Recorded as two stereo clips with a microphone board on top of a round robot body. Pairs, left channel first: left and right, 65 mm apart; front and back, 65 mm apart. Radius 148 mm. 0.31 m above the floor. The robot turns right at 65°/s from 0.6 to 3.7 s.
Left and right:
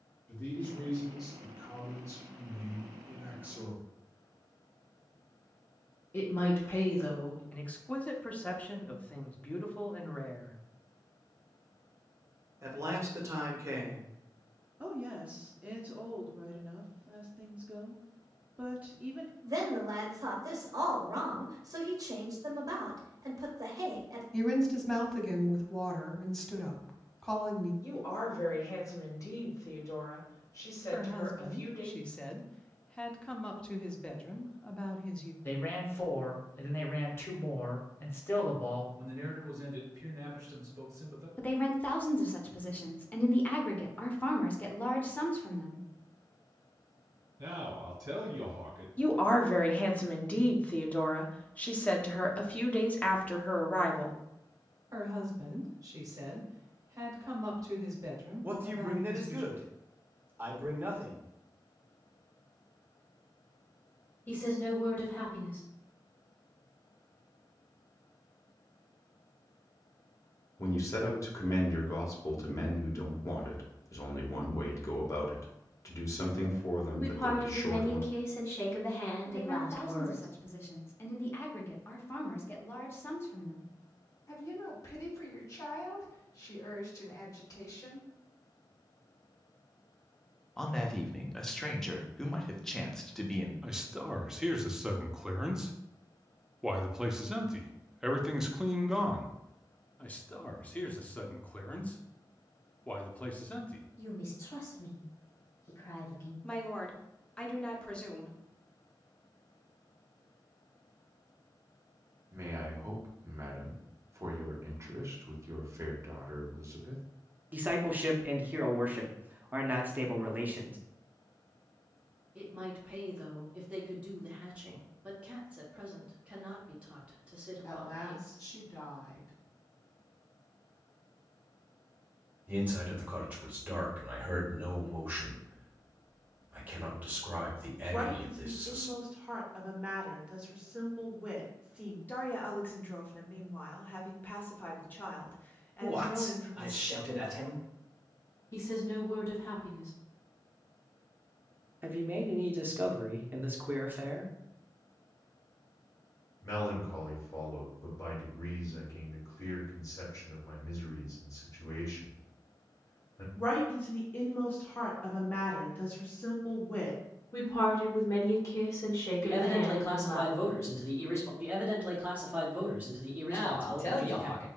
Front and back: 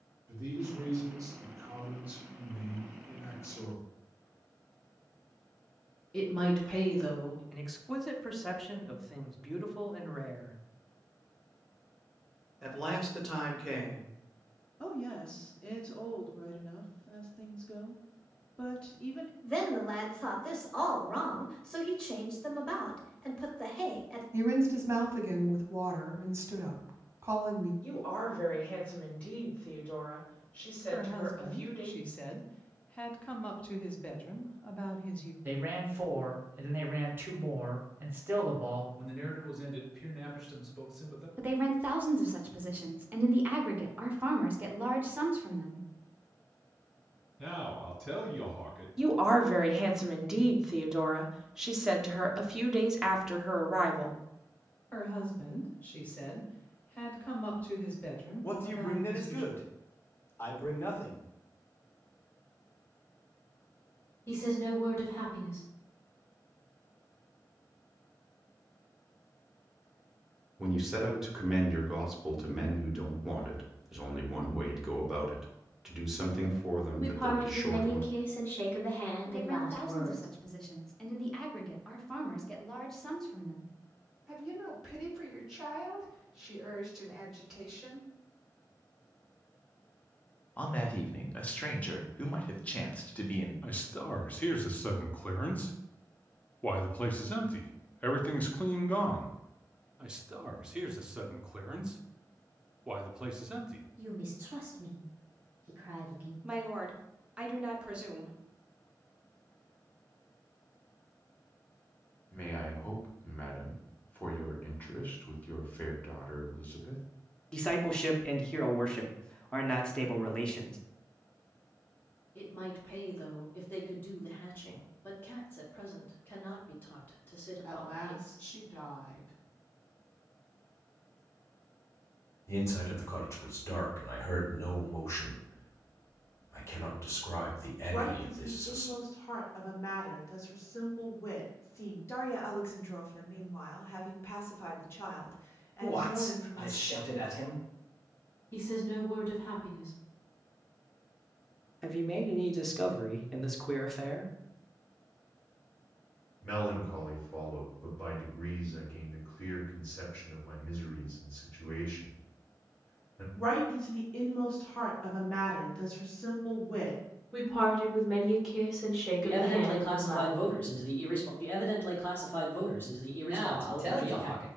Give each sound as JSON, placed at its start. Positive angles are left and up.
{"t": 0.3, "sound": "a man speaking", "azimuth_deg": 135, "distance_m": 1.5}
{"t": 6.1, "sound": "a woman speaking", "azimuth_deg": 70, "distance_m": 1.0}
{"t": 7.5, "sound": "a man speaking", "azimuth_deg": 85, "distance_m": 0.9}
{"t": 12.6, "sound": "a man speaking", "azimuth_deg": -85, "distance_m": 1.3}
{"t": 14.8, "sound": "a woman speaking", "azimuth_deg": -55, "distance_m": 1.0}
{"t": 19.4, "sound": "a woman speaking", "azimuth_deg": -80, "distance_m": 1.5}
{"t": 24.3, "sound": "a woman speaking", "azimuth_deg": 170, "distance_m": 1.1}
{"t": 27.8, "sound": "a woman speaking", "azimuth_deg": 65, "distance_m": 1.9}
{"t": 30.9, "sound": "a woman speaking", "azimuth_deg": 35, "distance_m": 0.9}
{"t": 35.4, "sound": "a man speaking", "azimuth_deg": 130, "distance_m": 1.3}
{"t": 39.0, "sound": "a man speaking", "azimuth_deg": -95, "distance_m": 2.0}
{"t": 41.4, "sound": "a woman speaking", "azimuth_deg": 135, "distance_m": 1.0}
{"t": 47.4, "sound": "a man speaking", "azimuth_deg": -85, "distance_m": 1.8}
{"t": 49.0, "sound": "a woman speaking", "azimuth_deg": 105, "distance_m": 0.9}
{"t": 54.9, "sound": "a woman speaking", "azimuth_deg": -70, "distance_m": 1.7}
{"t": 58.4, "sound": "a man speaking", "azimuth_deg": -45, "distance_m": 1.2}
{"t": 64.3, "sound": "a woman speaking", "azimuth_deg": 40, "distance_m": 1.8}
{"t": 70.6, "sound": "a man speaking", "azimuth_deg": 95, "distance_m": 1.3}
{"t": 77.0, "sound": "a woman speaking", "azimuth_deg": 50, "distance_m": 1.9}
{"t": 79.2, "sound": "a woman speaking", "azimuth_deg": 80, "distance_m": 1.3}
{"t": 84.3, "sound": "a woman speaking", "azimuth_deg": 95, "distance_m": 1.9}
{"t": 90.6, "sound": "a man speaking", "azimuth_deg": 15, "distance_m": 0.9}
{"t": 93.6, "sound": "a man speaking", "azimuth_deg": -20, "distance_m": 0.8}
{"t": 100.0, "sound": "a man speaking", "azimuth_deg": 120, "distance_m": 0.9}
{"t": 104.0, "sound": "a woman speaking", "azimuth_deg": 120, "distance_m": 1.9}
{"t": 106.4, "sound": "a woman speaking", "azimuth_deg": 135, "distance_m": 1.0}
{"t": 112.3, "sound": "a man speaking", "azimuth_deg": -60, "distance_m": 1.2}
{"t": 117.5, "sound": "a man speaking", "azimuth_deg": -60, "distance_m": 0.9}
{"t": 122.3, "sound": "a woman speaking", "azimuth_deg": -30, "distance_m": 1.4}
{"t": 127.6, "sound": "a woman speaking", "azimuth_deg": 65, "distance_m": 2.0}
{"t": 132.5, "sound": "a man speaking", "azimuth_deg": -30, "distance_m": 2.0}
{"t": 137.9, "sound": "a woman speaking", "azimuth_deg": -20, "distance_m": 1.5}
{"t": 142.1, "sound": "a woman speaking", "azimuth_deg": 35, "distance_m": 1.3}
{"t": 145.8, "sound": "a man speaking", "azimuth_deg": -15, "distance_m": 1.2}
{"t": 148.5, "sound": "a woman speaking", "azimuth_deg": 55, "distance_m": 1.8}
{"t": 151.8, "sound": "a man speaking", "azimuth_deg": -85, "distance_m": 1.0}
{"t": 156.4, "sound": "a man speaking", "azimuth_deg": 75, "distance_m": 1.8}
{"t": 163.4, "sound": "a woman speaking", "azimuth_deg": 60, "distance_m": 1.3}
{"t": 167.3, "sound": "a woman speaking", "azimuth_deg": 95, "distance_m": 1.9}
{"t": 169.2, "sound": "a man speaking", "azimuth_deg": 55, "distance_m": 2.0}
{"t": 171.4, "sound": "a man speaking", "azimuth_deg": -35, "distance_m": 1.8}
{"t": 173.3, "sound": "a man speaking", "azimuth_deg": 105, "distance_m": 2.0}